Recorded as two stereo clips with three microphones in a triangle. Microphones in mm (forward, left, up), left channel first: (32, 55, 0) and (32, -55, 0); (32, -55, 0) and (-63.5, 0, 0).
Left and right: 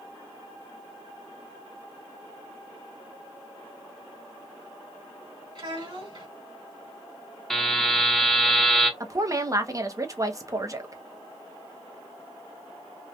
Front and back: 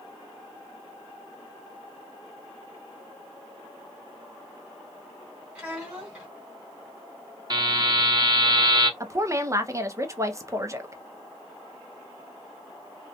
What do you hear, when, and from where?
5.5 s a child speaking: 135° right, 1.7 m
7.5 s a buzzer: 175° left, 0.7 m
9.0 s a woman speaking: 150° right, 0.6 m